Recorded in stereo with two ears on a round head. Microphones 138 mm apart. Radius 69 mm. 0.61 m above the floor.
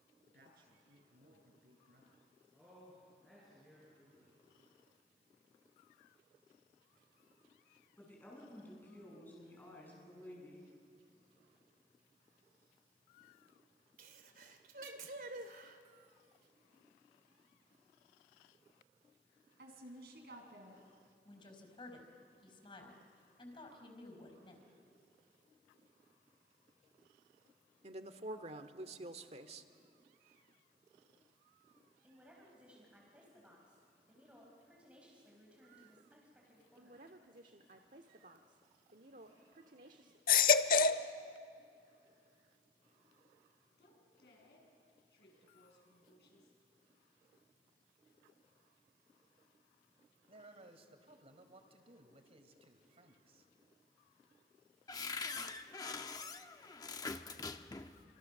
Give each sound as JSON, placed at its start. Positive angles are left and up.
{"t": 0.3, "sound": "a woman speaking", "side_deg": -75, "distance_m": 8.5}
{"t": 2.5, "sound": "a man speaking", "side_deg": 0, "distance_m": 9.0}
{"t": 8.0, "sound": "a woman speaking", "side_deg": 15, "distance_m": 7.0}
{"t": 14.0, "sound": "a sneeze", "side_deg": -65, "distance_m": 2.5}
{"t": 19.6, "sound": "a woman speaking", "side_deg": -75, "distance_m": 4.5}
{"t": 21.2, "sound": "a woman speaking", "side_deg": 35, "distance_m": 4.0}
{"t": 27.8, "sound": "a woman speaking", "side_deg": -45, "distance_m": 1.4}
{"t": 32.0, "sound": "a woman speaking", "side_deg": -10, "distance_m": 4.5}
{"t": 36.8, "sound": "a woman speaking", "side_deg": -60, "distance_m": 1.2}
{"t": 40.3, "sound": "a baby crying", "side_deg": 65, "distance_m": 1.0}
{"t": 43.8, "sound": "a woman speaking", "side_deg": 80, "distance_m": 7.5}
{"t": 50.3, "sound": "a man speaking", "side_deg": -45, "distance_m": 2.5}
{"t": 54.9, "sound": "a cupboard door", "side_deg": 25, "distance_m": 1.0}